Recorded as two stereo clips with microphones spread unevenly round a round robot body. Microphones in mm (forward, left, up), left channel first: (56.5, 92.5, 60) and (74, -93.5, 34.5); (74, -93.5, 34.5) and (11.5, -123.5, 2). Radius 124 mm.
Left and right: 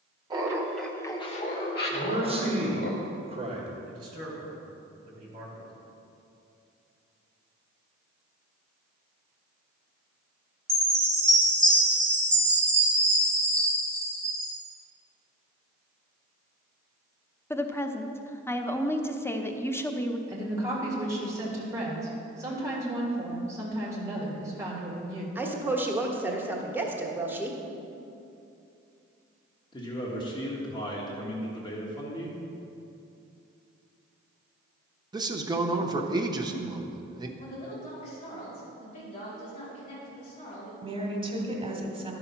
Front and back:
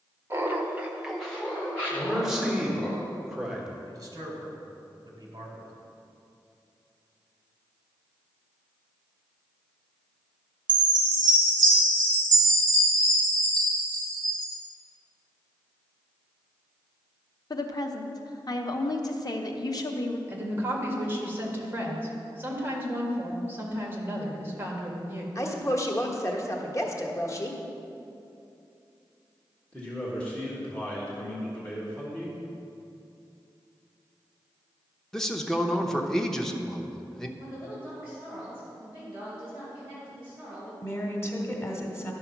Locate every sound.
0.3 s laughter: 145° right, 1.3 m; by 2.9 s 85° left, 2 m
1.9 s a man speaking: 110° right, 1.6 m
3.9 s a man speaking: 150° right, 3 m
10.7 s a chime: 165° right, 2.5 m
17.5 s a woman speaking: 15° left, 0.7 m
20.3 s a woman speaking: 150° right, 1.7 m
25.4 s a woman speaking: 30° right, 1.3 m
29.7 s a man speaking: 140° left, 1.3 m
35.1 s a man speaking: 100° right, 0.9 m
37.4 s a woman speaking: 150° left, 2.5 m
40.8 s a woman speaking: 45° right, 1.8 m